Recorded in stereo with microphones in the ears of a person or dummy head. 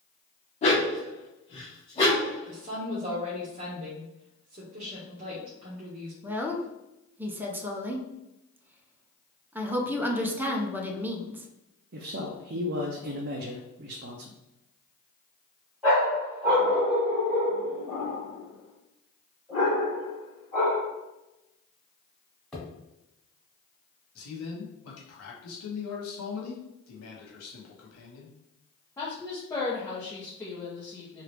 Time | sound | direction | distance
0.6 | a dog barking | 35° left (ahead or behind) | 1.1 m
2.5 | a woman speaking | 40° right (ahead or behind) | 1.0 m
6.2 | a woman speaking | 10° right (ahead or behind) | 0.5 m
11.9 | a man speaking | 55° right (ahead or behind) | 0.5 m
15.8 | a dog barking | 5° right (ahead or behind) | 1.8 m
22.5 | hammering | centre (ahead or behind) | 2.0 m
24.1 | a man speaking | 85° left | 1.2 m
29.0 | a woman speaking | 10° left (ahead or behind) | 0.9 m